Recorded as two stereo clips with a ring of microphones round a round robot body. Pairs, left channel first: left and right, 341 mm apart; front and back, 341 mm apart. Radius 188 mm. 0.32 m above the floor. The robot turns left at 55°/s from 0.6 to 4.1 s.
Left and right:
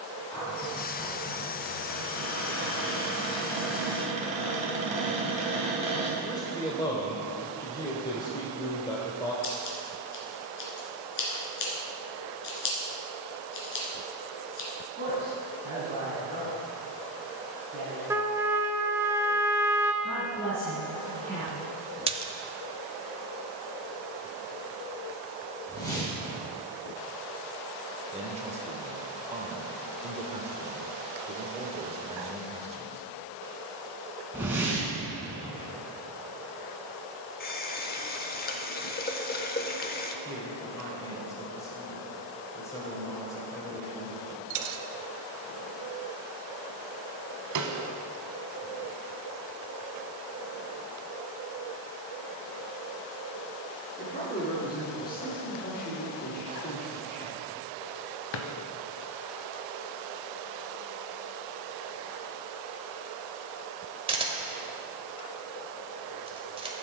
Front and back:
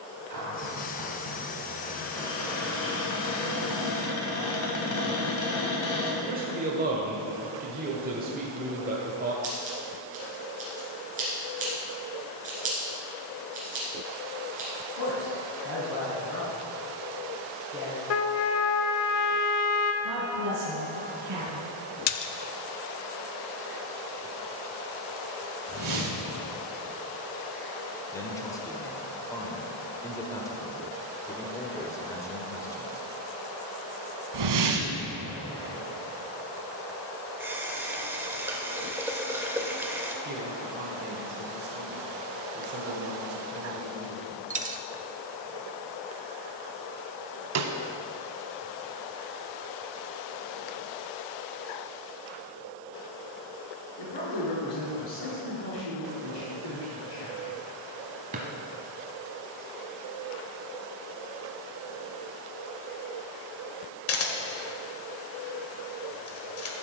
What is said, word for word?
Recently alone, did you feel the sweet groove that we thought? Of course, that was why I come. Yeah. God bless him, Captain. Then trusting, fine, indefatigable, giving orders and answering questions. Here, the army is so distinguished, with several miles of heavily loaded trucks. It probably represents the sixth congressional weekly championship chapter.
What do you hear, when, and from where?
0.3 s a cupboard door: 170° left, 2.5 m; by 6.1 s 25° right, 2.5 m
6.2 s a man speaking: 155° left, 1.1 m
9.4 s scissors: 110° left, 2.5 m
15.0 s a man speaking: 30° right, 3.5 m
18.1 s a trumpet: 10° right, 0.9 m
20.0 s a woman speaking: 170° left, 3 m
22.1 s a splash: 20° right, 0.7 m
25.7 s a whoosh: 170° left, 2.5 m
28.1 s a man speaking: 65° right, 1.0 m
34.3 s a whoosh: 175° right, 1.3 m
37.4 s a running tap: 105° left, 0.7 m
40.2 s a man speaking: 165° left, 1.7 m
44.5 s a dropped coin: 110° right, 0.8 m
47.5 s a snare drum: 135° right, 1.0 m
54.0 s a man speaking: 20° left, 4 m
58.3 s a drawer: 110° left, 0.8 m
64.1 s a camera shutter: 20° right, 1.5 m